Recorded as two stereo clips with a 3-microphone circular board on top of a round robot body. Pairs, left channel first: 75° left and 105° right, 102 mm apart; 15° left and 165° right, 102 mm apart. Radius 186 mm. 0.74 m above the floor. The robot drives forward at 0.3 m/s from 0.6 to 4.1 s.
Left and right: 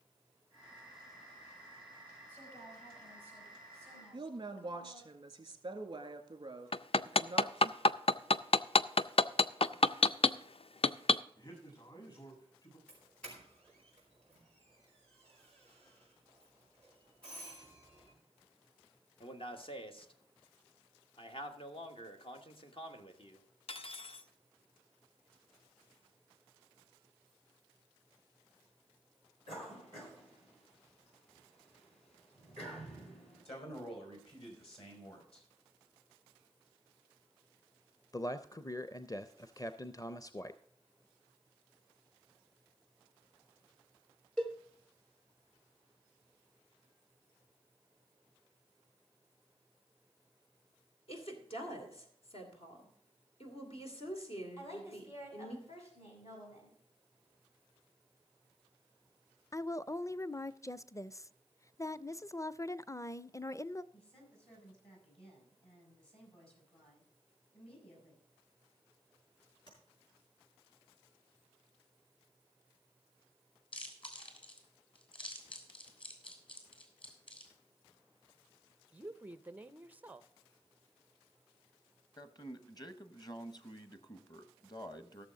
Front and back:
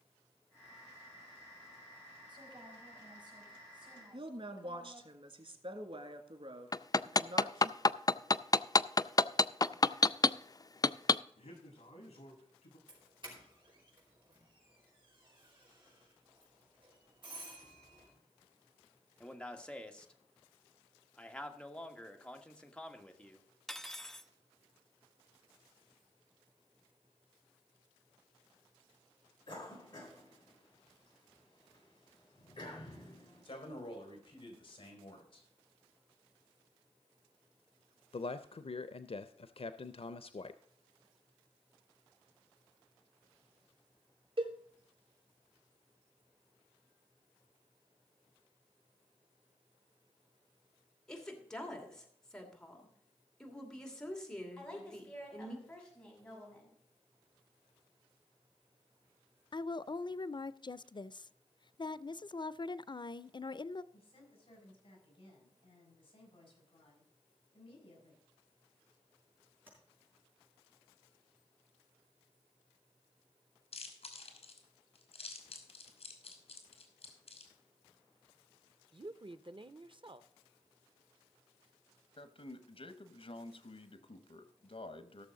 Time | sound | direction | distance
2.3 | a woman speaking | 150° left | 6 m
4.1 | a woman speaking | 145° right | 2 m
6.7 | hammering | 65° left | 0.5 m
11.4 | a man speaking | 25° left | 8.5 m
12.9 | a doorbell | 155° left | 5 m
19.2 | a man speaking | 95° left | 1.6 m
23.7 | cutlery clinking | 100° left | 0.6 m
29.5 | a cough | 60° left | 8.5 m
33.5 | a man speaking | 55° left | 5 m
38.1 | a man speaking | 25° left | 0.6 m
44.4 | a cowbell | 160° left | 0.5 m
51.1 | a woman speaking | 100° left | 2.5 m
54.6 | a woman speaking | 95° left | 6 m
59.5 | a woman speaking | 25° left | 0.5 m
63.9 | a woman speaking | 55° left | 6 m
69.7 | tapping | 125° left | 4.5 m
73.7 | chewing | 40° left | 3 m
78.9 | a woman speaking | 175° right | 0.8 m
82.2 | a man speaking | 30° left | 1.2 m